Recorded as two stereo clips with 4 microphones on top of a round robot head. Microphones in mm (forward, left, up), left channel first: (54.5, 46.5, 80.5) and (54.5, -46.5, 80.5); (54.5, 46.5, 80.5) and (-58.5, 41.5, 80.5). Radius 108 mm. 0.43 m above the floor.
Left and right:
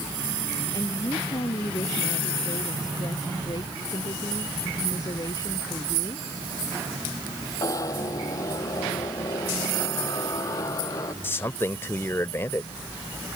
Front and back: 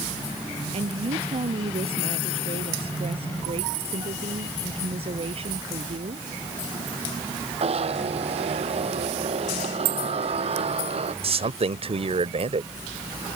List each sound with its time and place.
0.7 s a woman speaking: 150° left
7.6 s a zipper: 150° left
11.2 s a man speaking: 155° left